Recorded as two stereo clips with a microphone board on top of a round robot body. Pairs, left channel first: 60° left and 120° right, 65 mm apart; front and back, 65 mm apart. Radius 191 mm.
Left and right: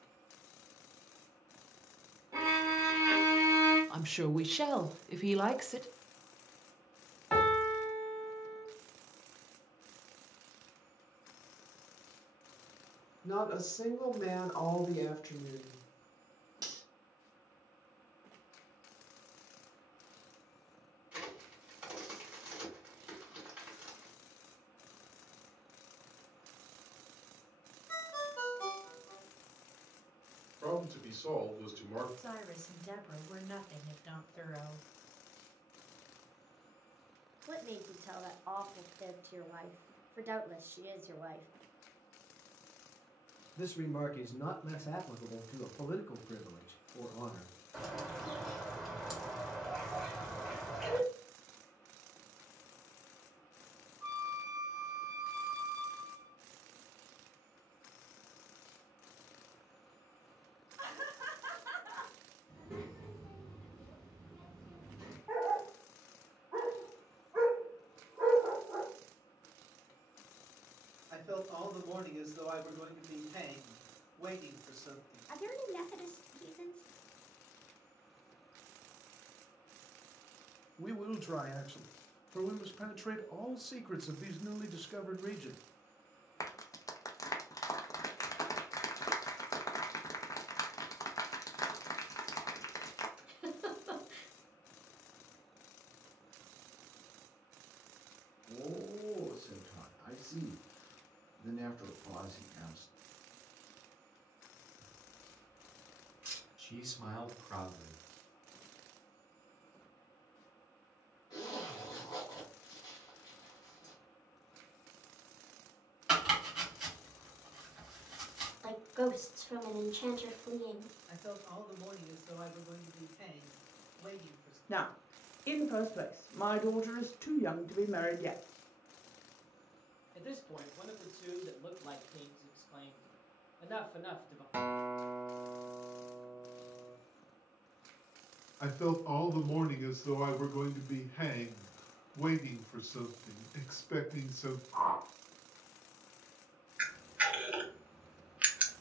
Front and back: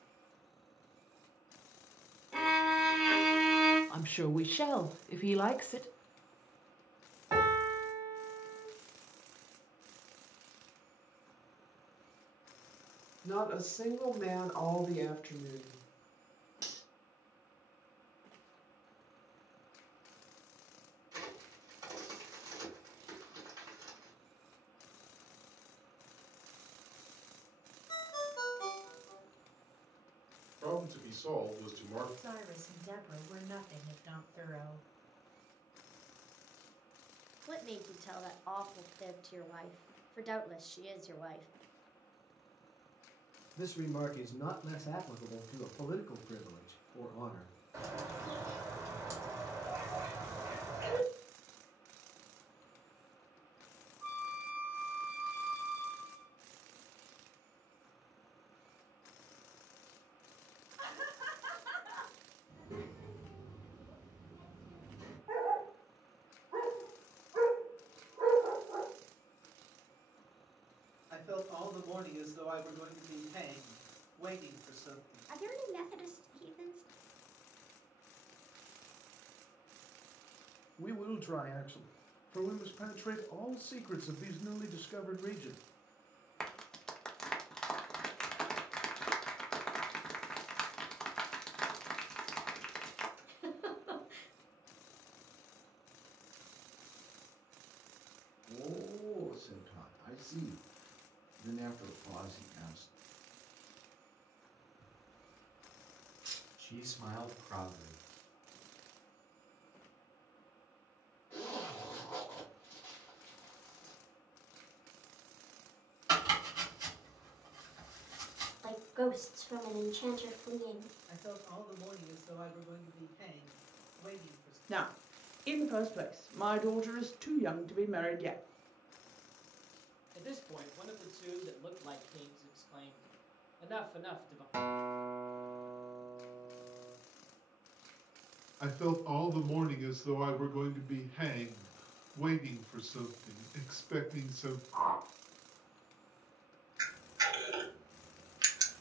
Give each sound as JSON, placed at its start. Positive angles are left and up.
{"t": 2.3, "sound": "a violin", "azimuth_deg": -95, "distance_m": 0.8}
{"t": 3.9, "sound": "a woman speaking", "azimuth_deg": -35, "distance_m": 0.5}
{"t": 7.3, "sound": "a piano", "azimuth_deg": 135, "distance_m": 0.8}
{"t": 13.2, "sound": "a woman speaking", "azimuth_deg": 65, "distance_m": 1.0}
{"t": 16.6, "sound": "cutlery clinking", "azimuth_deg": -145, "distance_m": 0.9}
{"t": 21.1, "sound": "a crack", "azimuth_deg": 175, "distance_m": 2.0}
{"t": 27.9, "sound": "a ringtone", "azimuth_deg": -5, "distance_m": 0.9}
{"t": 30.6, "sound": "a man speaking", "azimuth_deg": -165, "distance_m": 1.9}
{"t": 32.2, "sound": "a woman speaking", "azimuth_deg": 135, "distance_m": 1.0}
{"t": 37.5, "sound": "a woman speaking", "azimuth_deg": -85, "distance_m": 0.6}
{"t": 43.6, "sound": "a man speaking", "azimuth_deg": 20, "distance_m": 0.6}
{"t": 47.7, "sound": "a bird", "azimuth_deg": 160, "distance_m": 1.6}
{"t": 54.0, "sound": "a flute", "azimuth_deg": -130, "distance_m": 1.1}
{"t": 60.8, "sound": "laughter", "azimuth_deg": -160, "distance_m": 1.2}
{"t": 62.5, "sound": "a child speaking", "azimuth_deg": -175, "distance_m": 1.8}
{"t": 65.3, "sound": "a dog barking", "azimuth_deg": 175, "distance_m": 0.6}
{"t": 71.1, "sound": "a man speaking", "azimuth_deg": -150, "distance_m": 1.8}
{"t": 75.3, "sound": "a woman speaking", "azimuth_deg": 120, "distance_m": 0.6}
{"t": 80.8, "sound": "a man speaking", "azimuth_deg": -30, "distance_m": 0.7}
{"t": 86.4, "sound": "a clap", "azimuth_deg": 80, "distance_m": 0.6}
{"t": 93.2, "sound": "a giggle", "azimuth_deg": 180, "distance_m": 1.2}
{"t": 98.5, "sound": "a man speaking", "azimuth_deg": 170, "distance_m": 1.8}
{"t": 104.8, "sound": "a camera shutter", "azimuth_deg": 180, "distance_m": 2.0}
{"t": 106.6, "sound": "a man speaking", "azimuth_deg": 155, "distance_m": 1.8}
{"t": 111.3, "sound": "a zipper", "azimuth_deg": 60, "distance_m": 0.7}
{"t": 116.1, "sound": "chopping", "azimuth_deg": 160, "distance_m": 1.5}
{"t": 118.6, "sound": "a woman speaking", "azimuth_deg": 175, "distance_m": 1.9}
{"t": 121.1, "sound": "a man speaking", "azimuth_deg": 165, "distance_m": 1.6}
{"t": 124.7, "sound": "a woman speaking", "azimuth_deg": 100, "distance_m": 0.7}
{"t": 130.2, "sound": "a man speaking", "azimuth_deg": 100, "distance_m": 1.0}
{"t": 134.5, "sound": "a guitar", "azimuth_deg": -160, "distance_m": 0.7}
{"t": 138.6, "sound": "a man speaking", "azimuth_deg": 110, "distance_m": 0.9}
{"t": 144.7, "sound": "a whoosh", "azimuth_deg": 80, "distance_m": 0.6}
{"t": 146.8, "sound": "a camera shutter", "azimuth_deg": 170, "distance_m": 0.6}